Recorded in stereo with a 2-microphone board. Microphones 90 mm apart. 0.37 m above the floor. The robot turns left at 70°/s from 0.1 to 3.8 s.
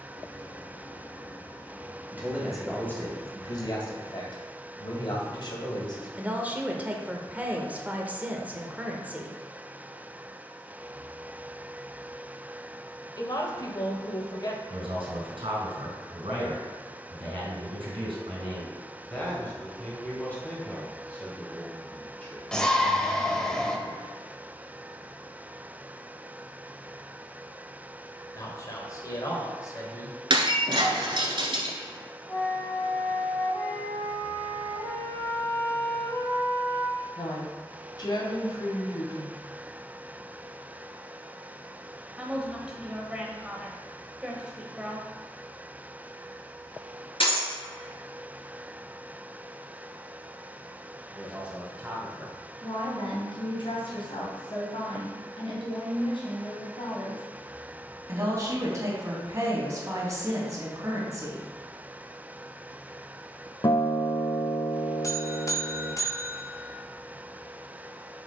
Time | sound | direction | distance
2.1 | a man speaking | 150° right | 2 m
6.2 | a woman speaking | 20° right (ahead or behind) | 0.9 m
13.2 | a woman speaking | 45° left (ahead or behind) | 1.2 m
14.7 | a man speaking | 70° right (ahead or behind) | 3.5 m
19.0 | a man speaking | 20° left (ahead or behind) | 1.9 m
22.5 | a shout | 5° left (ahead or behind) | 1.2 m
28.4 | a man speaking | 40° left (ahead or behind) | 1.7 m
30.3 | breaking glass | 60° right (ahead or behind) | 1.2 m
32.3 | a flute | 15° left (ahead or behind) | 2.5 m
37.2 | a woman speaking | 50° left (ahead or behind) | 2 m
42.2 | a woman speaking | 10° right (ahead or behind) | 1.4 m
47.2 | breaking glass | 75° left (ahead or behind) | 3.5 m
51.1 | a man speaking | 20° right (ahead or behind) | 2.5 m
52.6 | a woman speaking | 65° left (ahead or behind) | 3 m
58.1 | a woman speaking | 35° right (ahead or behind) | 2.5 m
63.6 | a guitar | 50° left (ahead or behind) | 0.6 m
65.0 | a buzzer | 40° left (ahead or behind) | 1.6 m